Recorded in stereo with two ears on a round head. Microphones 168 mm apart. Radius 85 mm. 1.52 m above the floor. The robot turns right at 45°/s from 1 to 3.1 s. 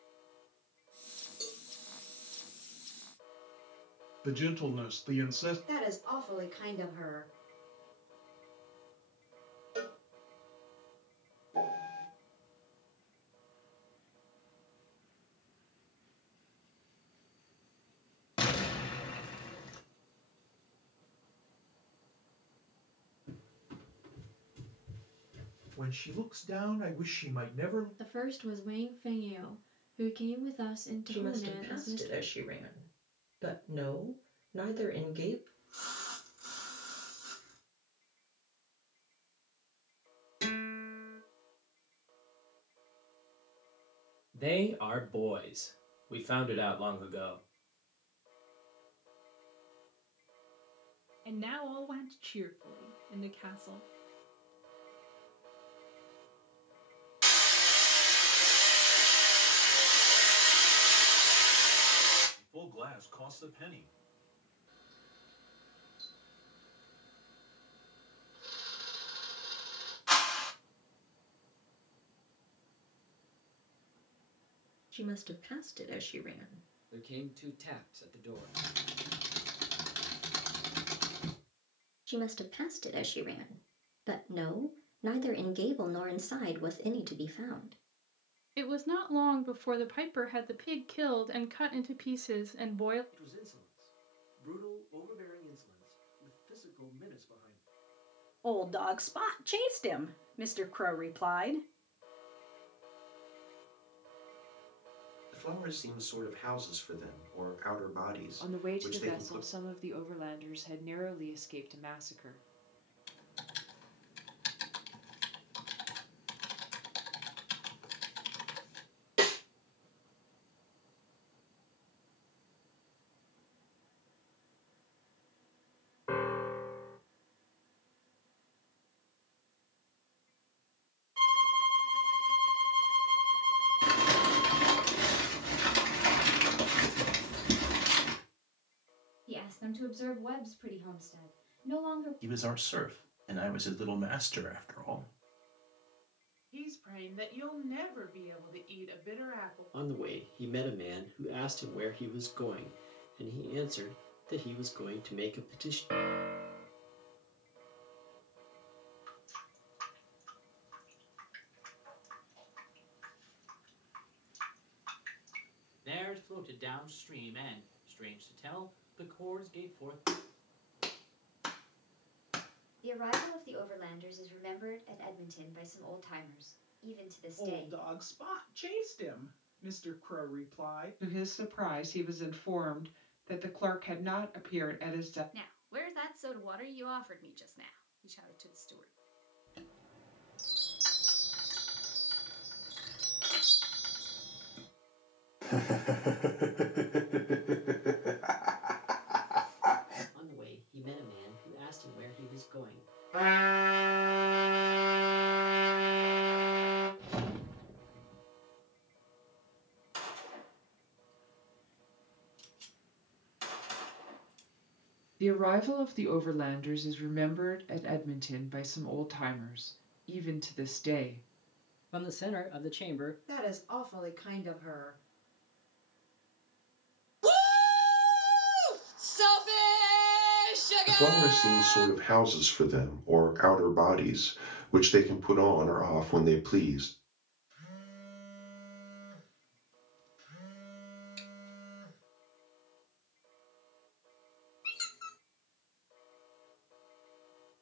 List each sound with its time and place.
1.4 s a cowbell: 5° right (ahead or behind), 1.1 m; by 1.6 s 15° right (ahead or behind), 1.1 m
4.2 s a man speaking: 40° right (ahead or behind), 1.4 m
5.7 s a woman speaking: 90° right, 3.5 m
9.8 s a cowbell: 30° right (ahead or behind), 1.0 m
11.5 s a piano: 40° right (ahead or behind), 1.7 m
18.4 s an explosion: 25° left (ahead or behind), 0.6 m
23.3 s a cupboard door: 65° right (ahead or behind), 2.5 m
25.8 s a man speaking: 80° right, 1.6 m
28.0 s a woman speaking: 60° right (ahead or behind), 1.8 m
31.1 s a woman speaking: 60° right (ahead or behind), 1.6 m
35.5 s a splash: 55° right (ahead or behind), 1.6 m
40.4 s a guitar: 60° right (ahead or behind), 2.5 m
44.3 s a man speaking: 55° right (ahead or behind), 1.5 m
51.2 s a woman speaking: 30° right (ahead or behind), 0.5 m
57.2 s hammering: 75° right (ahead or behind), 2 m
62.4 s a man speaking: 85° right, 2 m
64.7 s a camera shutter: 55° right (ahead or behind), 1.2 m
70.1 s a whoosh: centre (ahead or behind), 0.6 m
74.9 s a woman speaking: 55° right (ahead or behind), 1.4 m
76.9 s a man speaking: 60° right (ahead or behind), 1.3 m
78.3 s typing on a keyboard: 15° right (ahead or behind), 0.9 m
82.1 s a woman speaking: 85° right, 1.3 m
88.6 s a woman speaking: 55° right (ahead or behind), 0.5 m
93.1 s a man speaking: 80° right, 3 m
98.4 s a woman speaking: 10° right (ahead or behind), 0.6 m
105.3 s a man speaking: 80° right, 3.5 m
108.4 s a woman speaking: 40° right (ahead or behind), 0.6 m
113.1 s typing on a keyboard: 60° left (ahead or behind), 0.6 m
119.2 s a snare drum: 70° right (ahead or behind), 3.5 m
126.1 s a piano: 15° left (ahead or behind), 0.7 m
131.2 s a violin: 70° right (ahead or behind), 3 m
133.8 s crumpling: 60° right (ahead or behind), 2 m
139.3 s a woman speaking: 75° right (ahead or behind), 2.5 m
142.2 s a man speaking: 40° right (ahead or behind), 1.3 m
146.5 s a woman speaking: 75° right (ahead or behind), 2.5 m
149.7 s a man speaking: 80° right, 2.5 m
155.9 s a piano: 55° right (ahead or behind), 0.5 m
159.1 s a running tap: 80° right, 2.5 m
165.8 s a man speaking: 80° right, 1.6 m
170.1 s a clap: 5° right (ahead or behind), 1.0 m
172.8 s a woman speaking: 80° right, 3.5 m
177.4 s a woman speaking: 75° right (ahead or behind), 1.9 m
181.0 s a woman speaking: 85° right, 2 m
185.3 s a woman speaking: 80° right, 0.8 m
189.5 s a chime: 35° right (ahead or behind), 0.7 m
195.4 s laughter: 5° left (ahead or behind), 0.6 m
200.1 s a man speaking: 75° right (ahead or behind), 1.9 m
203.1 s a trumpet: 50° right (ahead or behind), 2 m
207.0 s a whoosh: 15° right (ahead or behind), 0.6 m
209.9 s a gunshot: 85° right, 1.7 m
215.2 s a woman speaking: 55° right (ahead or behind), 1.7 m
221.9 s a man speaking: 60° left (ahead or behind), 0.6 m
223.3 s a woman speaking: 75° right (ahead or behind), 3 m
227.2 s a shout: 65° right (ahead or behind), 0.8 m
230.9 s a man speaking: 65° right (ahead or behind), 1.5 m
237.5 s a phone buzzing: 70° right (ahead or behind), 2.5 m
241.2 s chewing: 75° right (ahead or behind), 1.3 m
244.6 s a squeak: 20° left (ahead or behind), 0.8 m